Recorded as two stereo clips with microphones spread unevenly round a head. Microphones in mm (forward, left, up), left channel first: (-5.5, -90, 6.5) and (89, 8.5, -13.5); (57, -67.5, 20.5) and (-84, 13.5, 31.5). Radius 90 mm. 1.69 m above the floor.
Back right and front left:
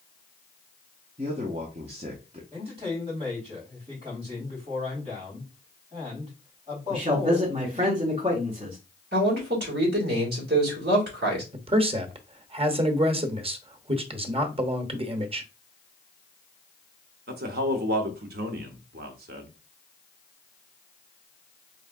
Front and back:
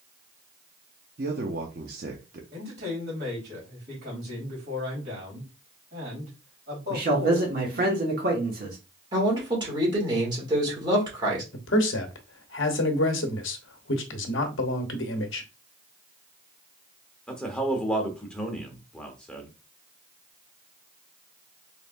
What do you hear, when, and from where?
1.2 s a man speaking: 105° left, 0.6 m
2.5 s a man speaking: 115° left, 3 m
6.9 s a man speaking: 110° left, 1.0 m
9.1 s a man speaking: 85° left, 2 m
11.5 s a man speaking: 5° right, 0.9 m
17.3 s a man speaking: 55° left, 1.0 m